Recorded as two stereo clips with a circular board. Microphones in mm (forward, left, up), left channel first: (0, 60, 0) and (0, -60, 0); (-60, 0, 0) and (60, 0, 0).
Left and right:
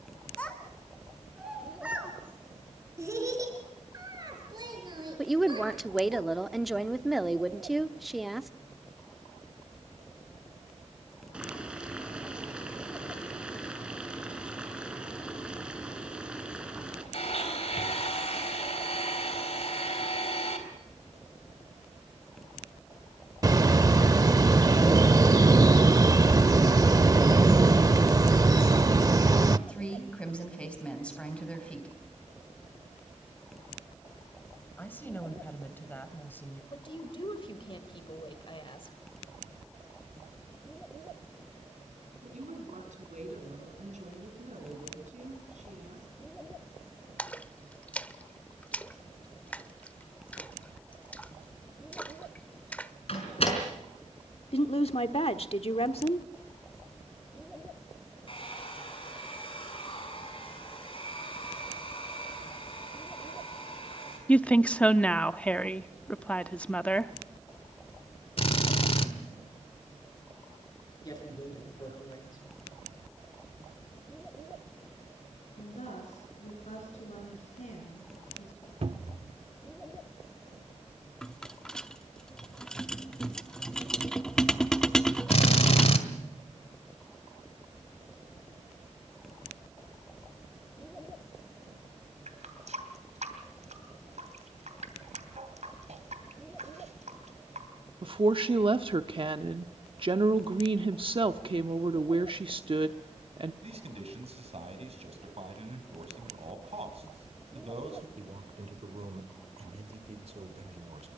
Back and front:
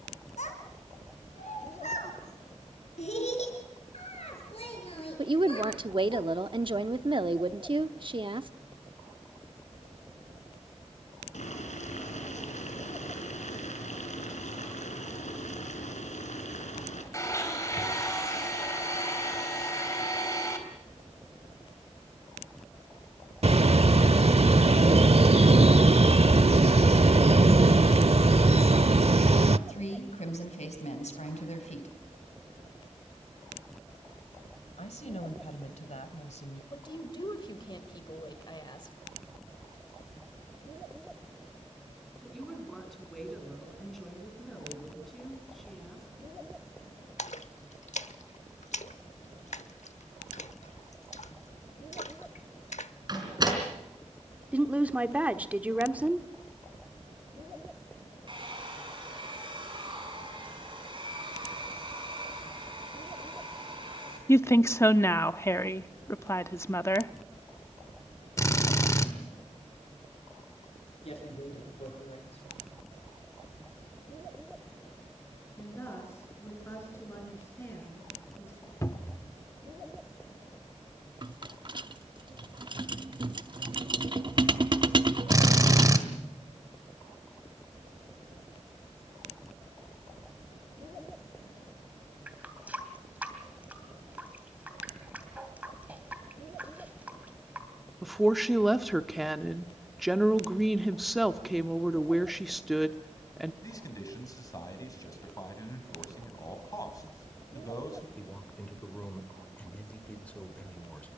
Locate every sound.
0.4 s a child speaking: 170° left, 4 m; by 6.2 s 135° right, 8 m
5.2 s a woman speaking: straight ahead, 0.8 m
11.3 s boiling: 170° right, 3.5 m
17.1 s a blender: 120° left, 3.5 m
23.4 s a bird: 30° right, 0.6 m
29.7 s a woman speaking: 170° left, 3.5 m
34.8 s a woman speaking: 165° left, 2.5 m
36.7 s a woman speaking: 135° left, 2.0 m
42.2 s a woman speaking: 90° right, 7 m
47.2 s a splash: 170° left, 0.8 m
53.1 s a door slam: 55° left, 5 m
54.5 s a woman speaking: 75° left, 1.2 m
58.3 s a hair dryer: 50° left, 6.5 m
64.3 s a woman speaking: 155° left, 0.6 m
68.4 s a drill: 120° left, 1.6 m
71.0 s a man speaking: 145° left, 9.5 m
75.6 s a woman speaking: 110° left, 8.5 m
78.8 s a cupboard door: 115° right, 0.9 m
81.2 s a rattle: 10° left, 0.7 m
85.3 s a drill: 60° left, 1.8 m
92.3 s a running tap: 75° right, 2.5 m
98.0 s a woman speaking: 85° right, 0.8 m
103.6 s a man speaking: 120° right, 4 m
108.2 s a man speaking: 100° right, 2.5 m